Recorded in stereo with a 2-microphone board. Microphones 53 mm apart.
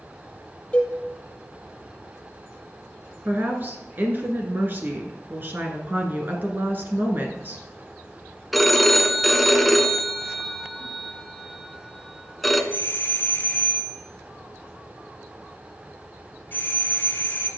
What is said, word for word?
Perhaps infinite mercy will shine upon you at the last moment.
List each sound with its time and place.
0.7 s a cowbell: 20° left (ahead or behind), 1.7 m
3.2 s a woman speaking: 40° right (ahead or behind), 1.5 m
8.5 s a phone ringing: centre (ahead or behind), 0.9 m
12.7 s a doorbell: 35° left (ahead or behind), 1.9 m